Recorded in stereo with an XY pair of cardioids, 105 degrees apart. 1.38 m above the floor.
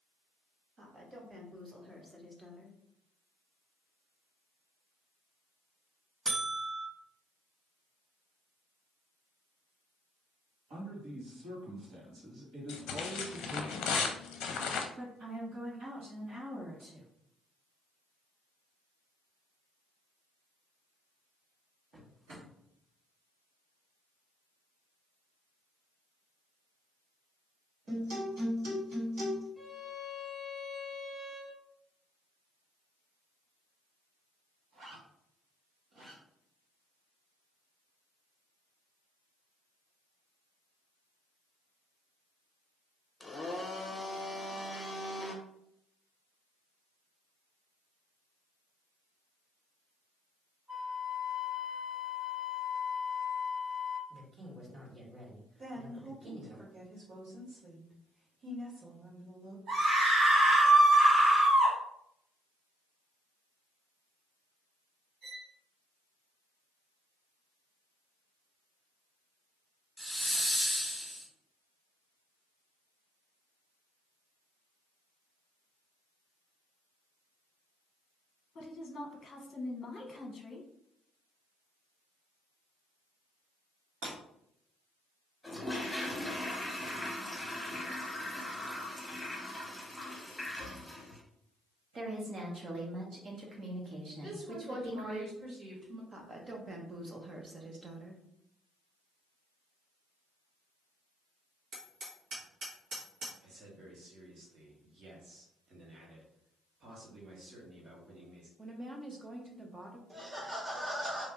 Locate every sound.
0.8 s a woman speaking: 45° right, 1.7 m; by 2.8 s 10° left, 1.0 m
6.2 s a buzzer: 15° right, 0.9 m
10.7 s a man speaking: 55° right, 2 m
12.7 s tearing paper: 70° left, 0.6 m
15.0 s a woman speaking: 55° right, 2 m
21.9 s a drawer: 65° right, 1.8 m
27.9 s a guitar: 55° right, 2 m
29.6 s a violin: 15° right, 1.2 m
34.7 s a zipper: 65° right, 1.6 m
43.2 s a blender: 25° left, 0.8 m
50.7 s a flute: straight ahead, 1.0 m
54.1 s a man speaking: 55° right, 1.7 m
55.6 s a woman speaking: 60° right, 1.9 m
59.7 s a scream: 55° right, 1.0 m
65.2 s a violin: 50° right, 1.9 m
70.0 s a hiss: 10° right, 1.4 m
78.5 s a woman speaking: 40° left, 0.9 m
84.0 s breaking glass: 70° right, 1.9 m
85.4 s a toilet flushing: 20° left, 1.1 m
92.0 s a woman speaking: 40° right, 1.2 m
94.2 s a woman speaking: 50° right, 1.7 m
96.1 s a woman speaking: 35° right, 0.9 m
101.7 s hammering: 70° right, 1.7 m
103.4 s a man speaking: 55° right, 1.5 m
108.6 s a woman speaking: 25° right, 0.9 m
110.1 s laughter: 30° right, 1.3 m